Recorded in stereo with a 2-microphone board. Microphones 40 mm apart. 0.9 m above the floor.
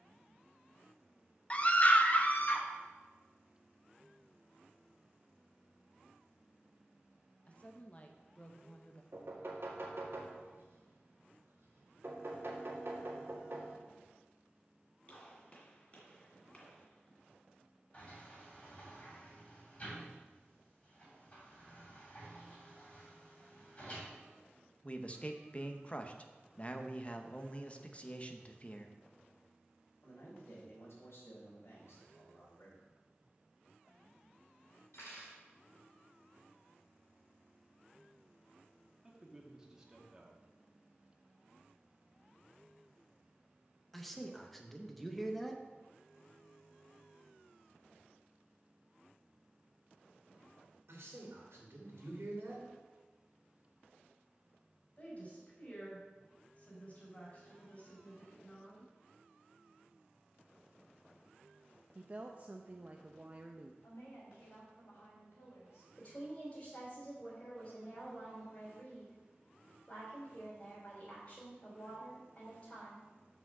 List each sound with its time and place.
1.5 s a scream: 30° left (ahead or behind), 0.6 m; by 2.7 s 45° left (ahead or behind), 1.1 m
7.5 s a woman speaking: 35° left (ahead or behind), 0.7 m
9.1 s knocking: 75° right (ahead or behind), 1.9 m
15.1 s a gunshot: 30° left (ahead or behind), 1.9 m
17.9 s a sliding door: 35° left (ahead or behind), 2.5 m
24.8 s a man speaking: 30° left (ahead or behind), 0.7 m
30.0 s a man speaking: 80° left, 3 m
34.9 s cutlery clinking: 85° left, 4 m
39.0 s a man speaking: 15° right (ahead or behind), 1.3 m
43.9 s a man speaking: 5° left (ahead or behind), 0.9 m
50.9 s a man speaking: 80° right, 2 m
55.0 s a woman speaking: 35° left (ahead or behind), 4 m
62.0 s a woman speaking: 30° right (ahead or behind), 0.5 m
63.8 s a woman speaking: 85° left, 3.5 m
66.0 s a woman speaking: 30° left (ahead or behind), 3 m